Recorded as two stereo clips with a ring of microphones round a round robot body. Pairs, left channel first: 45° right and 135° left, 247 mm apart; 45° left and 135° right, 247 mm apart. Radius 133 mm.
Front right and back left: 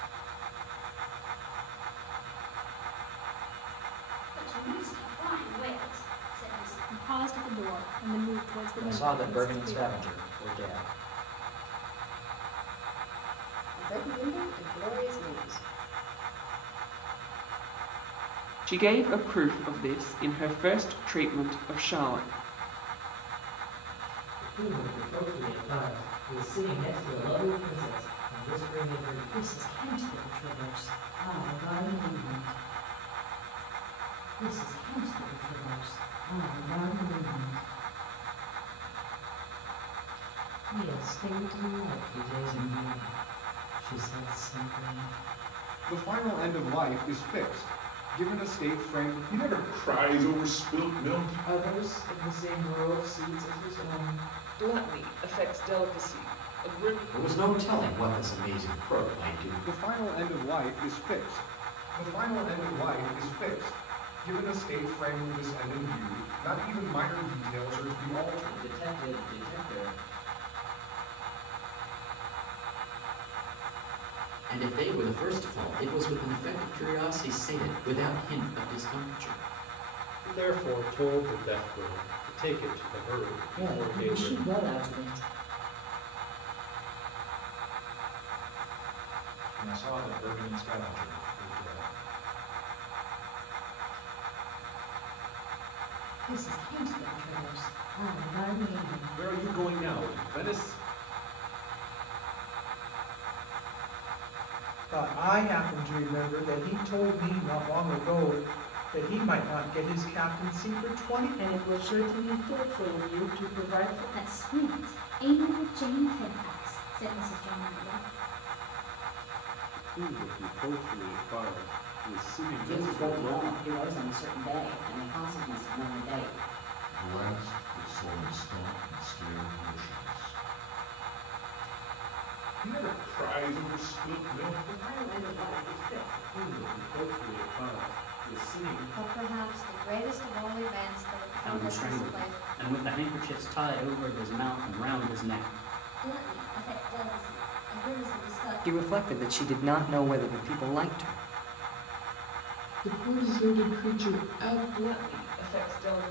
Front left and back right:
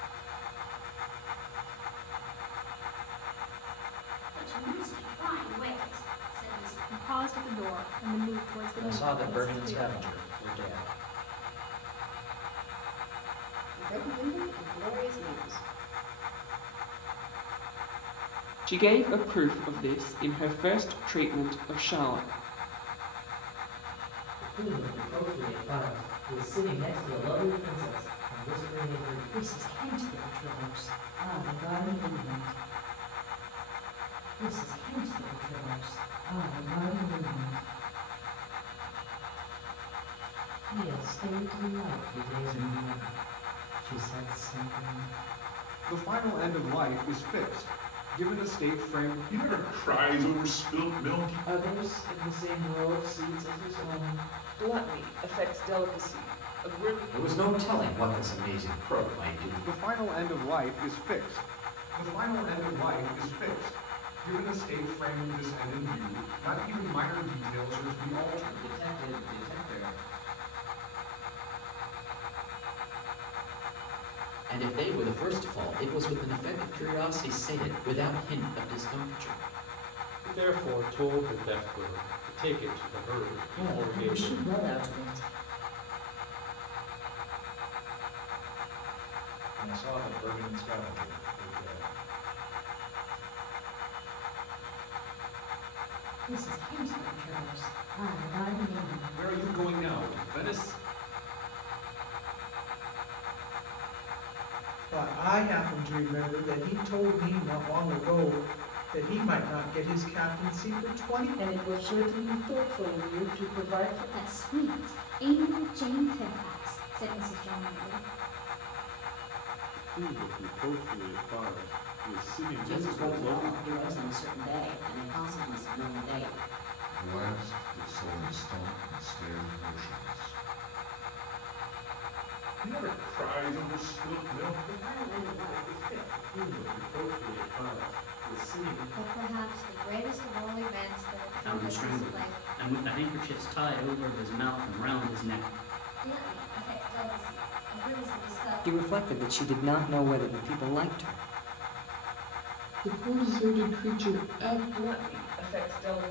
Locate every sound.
4.3 s a woman speaking: straight ahead, 4 m
6.9 s a woman speaking: 155° left, 0.8 m
8.8 s a man speaking: 30° left, 1.5 m
13.8 s a woman speaking: 110° right, 1.0 m
18.7 s a woman speaking: 60° left, 0.8 m
24.4 s a man speaking: 60° right, 3.5 m
29.3 s a woman speaking: 60° right, 2.5 m
34.4 s a woman speaking: 50° right, 4 m
40.7 s a woman speaking: 50° right, 3.5 m
45.9 s a man speaking: 5° left, 1.5 m
49.3 s a man speaking: 65° left, 3 m
51.5 s a woman speaking: 75° right, 1.2 m
54.6 s a woman speaking: 150° left, 1.1 m
57.1 s a man speaking: 25° right, 3.5 m
59.6 s a man speaking: 30° right, 0.7 m
61.9 s a man speaking: 20° left, 3 m
68.5 s a man speaking: 5° right, 2.5 m
74.5 s a man speaking: 105° left, 2.5 m
80.2 s a man speaking: 80° right, 1.0 m
83.6 s a woman speaking: 65° left, 1.7 m
89.6 s a man speaking: 100° left, 2 m
96.3 s a woman speaking: 55° right, 3.5 m
99.2 s a man speaking: 35° left, 2 m
104.9 s a woman speaking: straight ahead, 2 m
111.4 s a woman speaking: 65° right, 1.8 m
114.1 s a woman speaking: 25° right, 0.9 m
119.8 s a man speaking: 15° left, 0.8 m
122.5 s a woman speaking: 35° left, 3 m
126.9 s a man speaking: 45° right, 4.5 m
132.6 s a man speaking: 50° right, 1.9 m
134.7 s a man speaking: 30° right, 2.5 m
136.2 s a man speaking: 40° right, 3 m
138.9 s a woman speaking: 165° right, 1.3 m
141.3 s a man speaking: 65° left, 1.5 m
146.0 s a woman speaking: 20° left, 3 m
148.7 s a man speaking: 55° left, 0.8 m
152.8 s a woman speaking: 75° right, 1.7 m
154.7 s a woman speaking: 55° right, 2.5 m